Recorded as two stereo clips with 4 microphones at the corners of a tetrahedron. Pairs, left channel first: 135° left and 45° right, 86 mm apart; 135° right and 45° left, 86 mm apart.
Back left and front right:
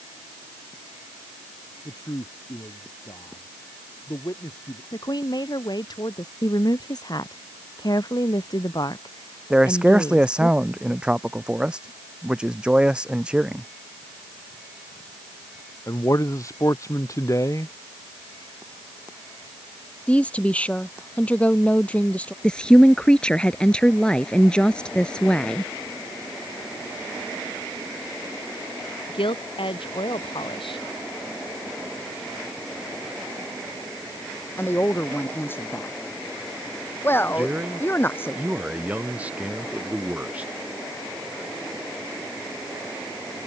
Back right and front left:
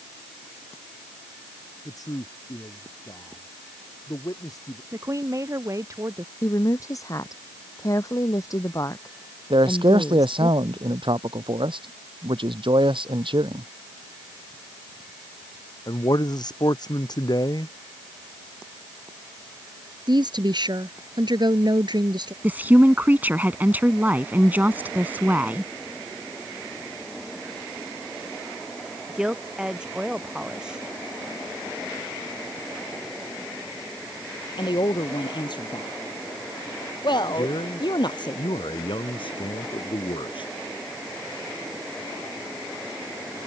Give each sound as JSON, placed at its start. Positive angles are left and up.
{"t": 1.9, "sound": "a man speaking", "azimuth_deg": 180}
{"t": 4.9, "sound": "a woman speaking", "azimuth_deg": 95}
{"t": 6.4, "sound": "a woman speaking", "azimuth_deg": 175}
{"t": 9.5, "sound": "a man speaking", "azimuth_deg": 35}
{"t": 15.9, "sound": "a man speaking", "azimuth_deg": -175}
{"t": 20.1, "sound": "a woman speaking", "azimuth_deg": 60}
{"t": 22.4, "sound": "a woman speaking", "azimuth_deg": 75}
{"t": 29.1, "sound": "a woman speaking", "azimuth_deg": 125}
{"t": 34.6, "sound": "a woman speaking", "azimuth_deg": -160}
{"t": 37.4, "sound": "a man speaking", "azimuth_deg": -120}